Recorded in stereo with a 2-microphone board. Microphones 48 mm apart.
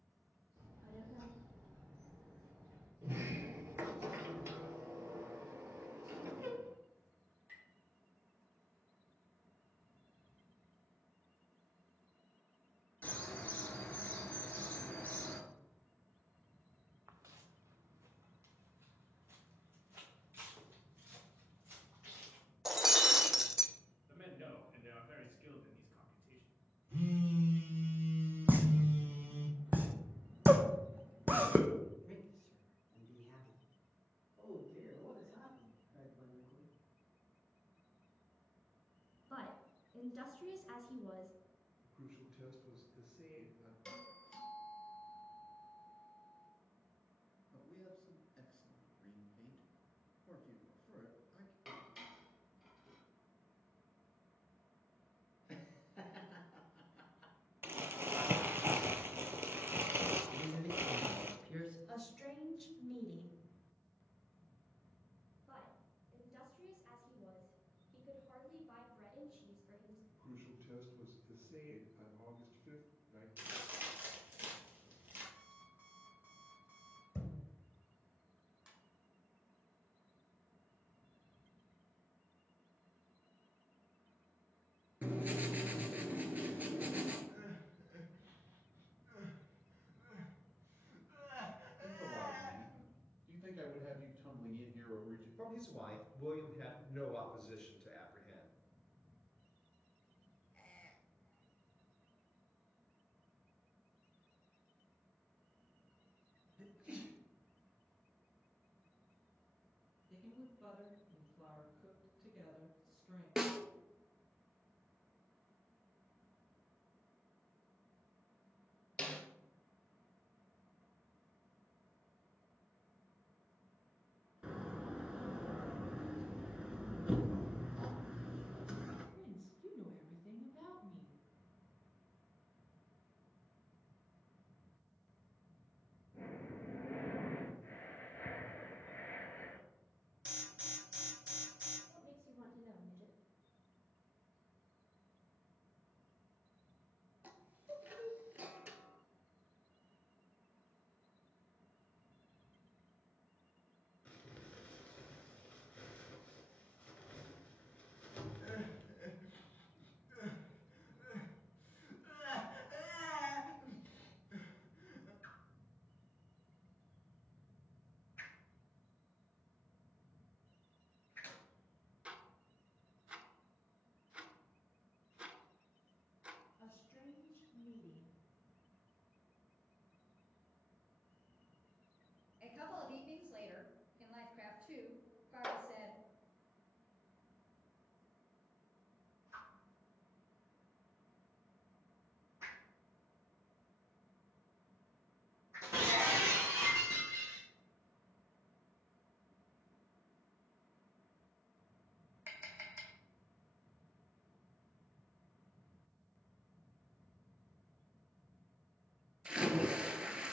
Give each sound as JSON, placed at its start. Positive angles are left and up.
{"t": 0.6, "sound": "a child speaking", "side_deg": -70, "distance_m": 2.0}
{"t": 3.0, "sound": "a sliding door", "side_deg": -60, "distance_m": 0.7}
{"t": 7.5, "sound": "tapping", "side_deg": -40, "distance_m": 3.0}
{"t": 13.0, "sound": "a bird", "side_deg": 35, "distance_m": 1.1}
{"t": 17.1, "sound": "footsteps", "side_deg": -80, "distance_m": 0.7}
{"t": 22.6, "sound": "breaking glass", "side_deg": -5, "distance_m": 0.6}
{"t": 24.1, "sound": "a man speaking", "side_deg": -40, "distance_m": 2.0}
{"t": 26.9, "sound": "a phone buzzing", "side_deg": -45, "distance_m": 1.3}
{"t": 28.5, "sound": "a pop", "side_deg": -40, "distance_m": 0.9}
{"t": 32.0, "sound": "a man speaking", "side_deg": 10, "distance_m": 2.0}
{"t": 34.4, "sound": "a man speaking", "side_deg": -30, "distance_m": 3.0}
{"t": 39.3, "sound": "a woman speaking", "side_deg": 0, "distance_m": 1.2}
{"t": 41.8, "sound": "a man speaking", "side_deg": -10, "distance_m": 1.4}
{"t": 43.9, "sound": "a doorbell", "side_deg": 10, "distance_m": 1.8}
{"t": 47.5, "sound": "a man speaking", "side_deg": 15, "distance_m": 1.3}
{"t": 51.6, "sound": "dishes clattering", "side_deg": -5, "distance_m": 1.4}
{"t": 55.5, "sound": "laughter", "side_deg": 20, "distance_m": 1.6}
{"t": 57.6, "sound": "crumpling", "side_deg": -50, "distance_m": 0.6}
{"t": 60.3, "sound": "a man speaking", "side_deg": -25, "distance_m": 1.3}
{"t": 61.9, "sound": "a woman speaking", "side_deg": 0, "distance_m": 2.0}
{"t": 65.5, "sound": "a woman speaking", "side_deg": -10, "distance_m": 1.9}
{"t": 70.1, "sound": "a man speaking", "side_deg": -60, "distance_m": 3.0}
{"t": 73.4, "sound": "a crack", "side_deg": -45, "distance_m": 1.7}
{"t": 75.3, "sound": "an alarm clock", "side_deg": -35, "distance_m": 3.0}
{"t": 77.2, "sound": "a thud", "side_deg": 30, "distance_m": 1.1}
{"t": 78.7, "sound": "a ringtone", "side_deg": -20, "distance_m": 2.5}
{"t": 85.0, "sound": "writing", "side_deg": -40, "distance_m": 1.0}
{"t": 87.3, "sound": "crying", "side_deg": -60, "distance_m": 2.0}
{"t": 91.8, "sound": "a man speaking", "side_deg": -35, "distance_m": 2.5}
{"t": 95.4, "sound": "a man speaking", "side_deg": 15, "distance_m": 1.4}
{"t": 100.5, "sound": "a squeak", "side_deg": 20, "distance_m": 0.7}
{"t": 106.6, "sound": "a sneeze", "side_deg": -25, "distance_m": 1.7}
{"t": 110.1, "sound": "a woman speaking", "side_deg": -10, "distance_m": 3.0}
{"t": 113.4, "sound": "a snare drum", "side_deg": -10, "distance_m": 0.9}
{"t": 119.0, "sound": "a snare drum", "side_deg": 20, "distance_m": 1.2}
{"t": 124.4, "sound": "a door slam", "side_deg": -20, "distance_m": 0.9}
{"t": 129.2, "sound": "a woman speaking", "side_deg": 5, "distance_m": 1.4}
{"t": 136.1, "sound": "breathing", "side_deg": 45, "distance_m": 0.8}
{"t": 140.2, "sound": "an alarm", "side_deg": -30, "distance_m": 1.5}
{"t": 141.9, "sound": "a woman speaking", "side_deg": -60, "distance_m": 3.0}
{"t": 147.2, "sound": "a chime", "side_deg": -35, "distance_m": 0.8}
{"t": 154.1, "sound": "crumpling", "side_deg": 25, "distance_m": 1.3}
{"t": 158.4, "sound": "crying", "side_deg": 30, "distance_m": 1.7}
{"t": 165.2, "sound": "a whoosh", "side_deg": 40, "distance_m": 1.5}
{"t": 172.1, "sound": "ticking", "side_deg": -25, "distance_m": 0.5}
{"t": 176.6, "sound": "a woman speaking", "side_deg": 50, "distance_m": 2.0}
{"t": 182.4, "sound": "a woman speaking", "side_deg": -25, "distance_m": 1.7}
{"t": 185.4, "sound": "a clap", "side_deg": 10, "distance_m": 1.3}
{"t": 189.3, "sound": "a whoosh", "side_deg": -60, "distance_m": 2.5}
{"t": 195.7, "sound": "breaking glass", "side_deg": -70, "distance_m": 2.5}
{"t": 202.3, "sound": "tapping", "side_deg": -45, "distance_m": 1.3}
{"t": 209.2, "sound": "a splash", "side_deg": -25, "distance_m": 0.5}